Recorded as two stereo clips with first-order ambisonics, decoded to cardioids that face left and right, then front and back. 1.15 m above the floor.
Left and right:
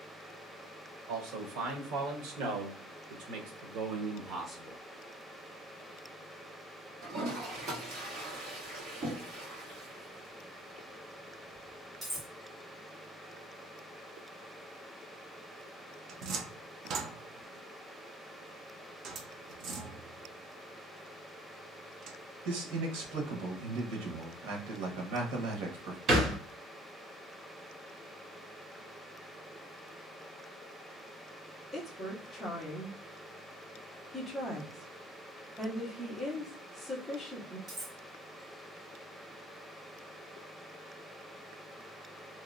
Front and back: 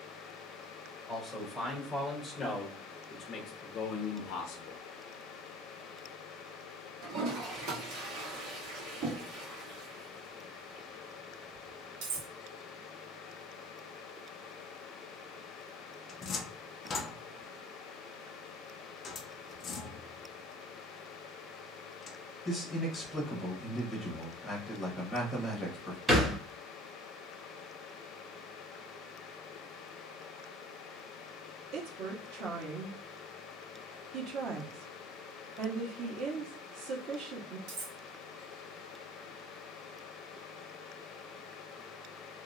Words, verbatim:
Also fine falling snow, which makes the going impossible. This inexplicable individual acted like a mathematics professor. It's worth trying. He tries. And if he is sufficiently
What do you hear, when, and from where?
1.1 s a man speaking: 95° right, 1.8 m; by 4.8 s 5° right, 0.8 m
7.0 s a toilet flushing: 145° right, 1.9 m
12.0 s cutlery clinking: 170° right, 1.1 m
16.1 s a cupboard door: 55° right, 0.5 m
22.4 s a man speaking: 80° right, 1.4 m
26.1 s a thud: 100° right, 1.1 m
31.7 s a woman speaking: 175° right, 0.9 m
37.7 s cutlery clinking: 160° right, 1.5 m